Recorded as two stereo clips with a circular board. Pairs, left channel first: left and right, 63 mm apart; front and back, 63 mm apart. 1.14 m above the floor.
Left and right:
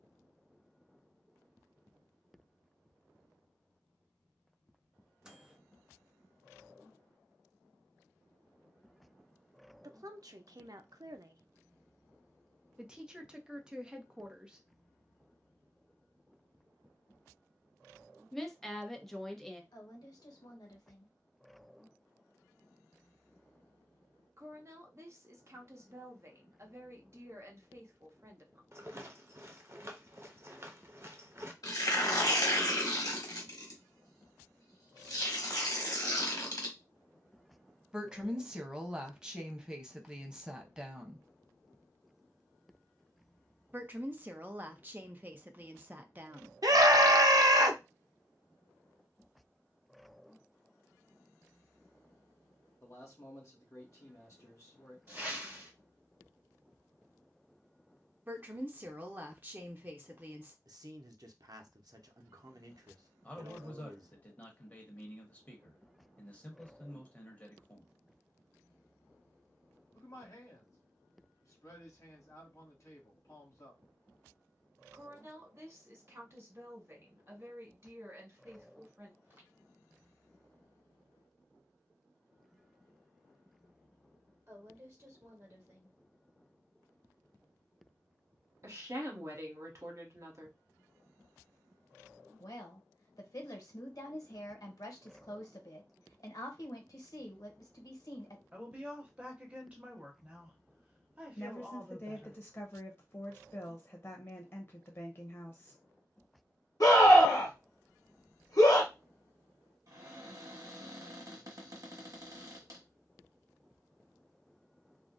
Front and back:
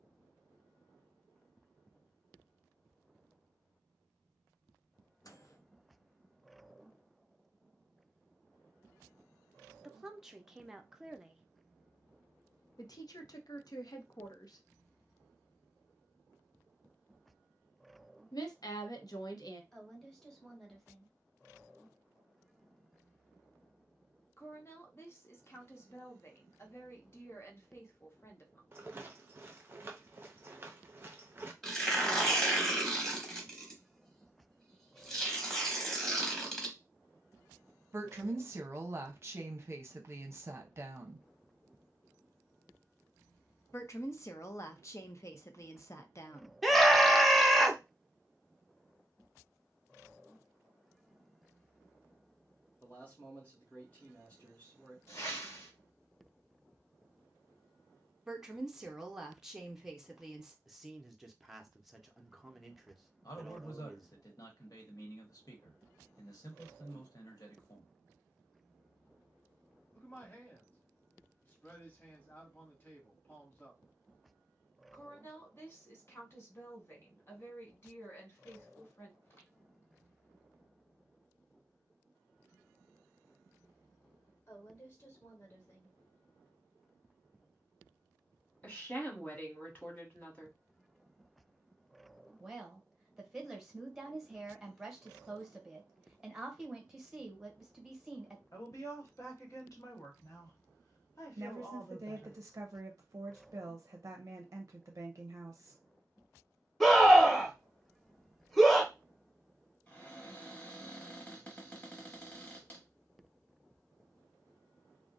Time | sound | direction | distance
5.2 | a microwave | 15° right | 0.6 m
9.8 | a woman speaking | 100° right | 0.6 m
12.8 | a woman speaking | 15° right | 0.6 m
18.3 | a woman speaking | 5° left | 0.7 m
19.7 | a woman speaking | 85° left | 1.1 m
24.4 | a woman speaking | 50° right | 0.9 m
28.7 | a rattle | 130° right | 0.5 m
31.6 | tearing paper | 80° left | 1.1 m
37.9 | a woman speaking | 165° right | 0.7 m
43.7 | a woman speaking | 35° right | 0.5 m
46.6 | a scream | 90° right | 0.6 m
52.8 | a man speaking | 50° left | 1.2 m
55.1 | a whoosh | 35° right | 1.3 m
58.3 | a woman speaking | 105° right | 0.6 m
60.6 | a man speaking | 95° right | 0.7 m
63.2 | a man speaking | 25° left | 1.1 m
69.9 | a man speaking | 60° left | 1.3 m
74.9 | a woman speaking | 50° right | 1.4 m
79.2 | footsteps | 45° right | 1.7 m
84.5 | a woman speaking | 40° right | 1.2 m
88.6 | a woman speaking | 60° right | 1.2 m
92.4 | a woman speaking | 95° left | 1.1 m
98.5 | a woman speaking | 25° right | 1.2 m
101.4 | a woman speaking | 140° left | 0.5 m
106.8 | a scream | 90° left | 1.0 m
109.9 | a cupboard door | 65° right | 1.0 m